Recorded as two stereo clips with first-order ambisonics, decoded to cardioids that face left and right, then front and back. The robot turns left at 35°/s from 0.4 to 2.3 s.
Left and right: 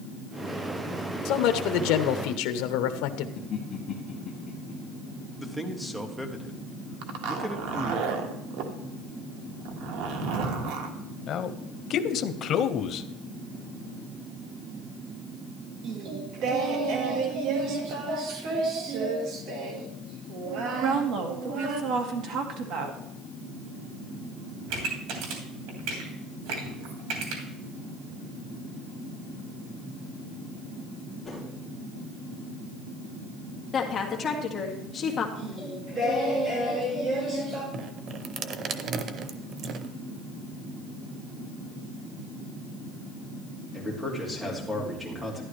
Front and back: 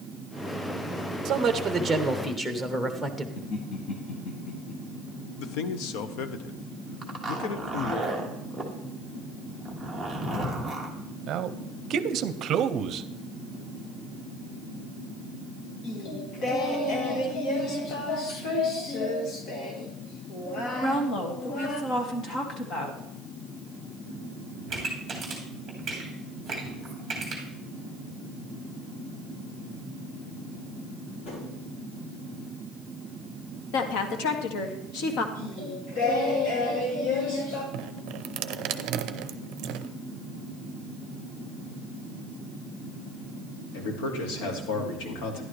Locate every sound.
1.2 s a man speaking: 115° left, 0.9 m; by 3.3 s 80° left, 0.9 m
3.4 s laughter: 25° left, 1.0 m
5.4 s a man speaking: 5° right, 0.9 m
7.0 s a zipper: 85° right, 1.5 m
11.3 s a man speaking: 135° left, 0.6 m
15.8 s singing: 50° right, 1.6 m
20.8 s a woman speaking: 55° right, 2 m
24.7 s a pop: 105° right, 3 m
31.2 s a whoosh: straight ahead, 5 m
33.7 s a woman speaking: 20° left, 1.8 m
35.4 s singing: 30° right, 5.5 m
37.7 s dripping: 145° right, 0.7 m
43.7 s a man speaking: 5° right, 2.5 m